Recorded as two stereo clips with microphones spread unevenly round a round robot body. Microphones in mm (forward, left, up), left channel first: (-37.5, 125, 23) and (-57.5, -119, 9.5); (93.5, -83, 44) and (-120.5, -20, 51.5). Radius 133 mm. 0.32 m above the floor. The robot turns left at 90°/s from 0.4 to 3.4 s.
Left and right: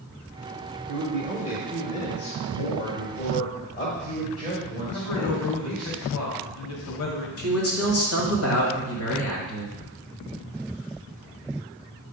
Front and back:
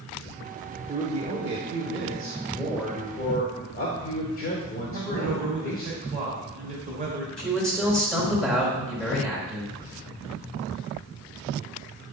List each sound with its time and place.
0.9 s a man speaking: 120° right, 1.3 m; by 5.9 s 15° left, 1.3 m
4.9 s a man speaking: 105° left, 1.4 m
7.4 s a man speaking: 70° left, 1.6 m